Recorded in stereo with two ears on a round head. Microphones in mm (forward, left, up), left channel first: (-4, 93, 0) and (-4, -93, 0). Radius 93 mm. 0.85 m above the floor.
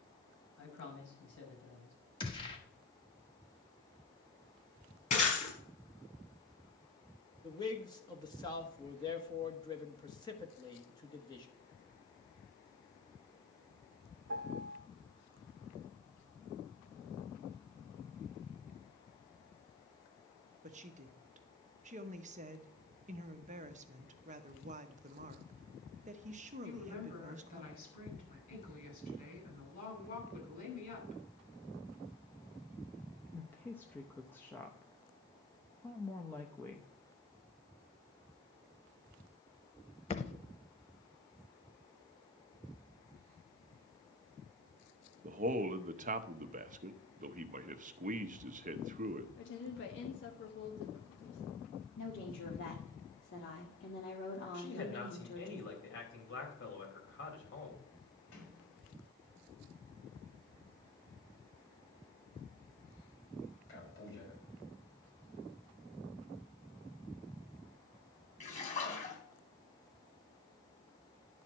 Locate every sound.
0.6 s a man speaking: 65° left (ahead or behind), 5 m
2.2 s a gunshot: 25° left (ahead or behind), 1.6 m
5.1 s breaking glass: 40° left (ahead or behind), 5.5 m
7.4 s a man speaking: 20° left (ahead or behind), 1.2 m
14.3 s a piano: 55° right (ahead or behind), 0.8 m
20.6 s a woman speaking: 35° right (ahead or behind), 0.9 m
26.6 s a woman speaking: 40° left (ahead or behind), 6 m
33.3 s a woman speaking: 10° left (ahead or behind), 0.7 m
40.1 s a thud: 30° left (ahead or behind), 0.8 m
45.2 s a man speaking: 40° right (ahead or behind), 0.7 m
49.4 s a woman speaking: 60° left (ahead or behind), 1.5 m
52.0 s a woman speaking: 60° left (ahead or behind), 1.7 m
54.5 s a man speaking: 60° left (ahead or behind), 4 m
58.3 s a sliding door: 70° left (ahead or behind), 5.5 m
63.7 s a man speaking: 60° left (ahead or behind), 5.5 m
68.4 s a splash: 35° left (ahead or behind), 3 m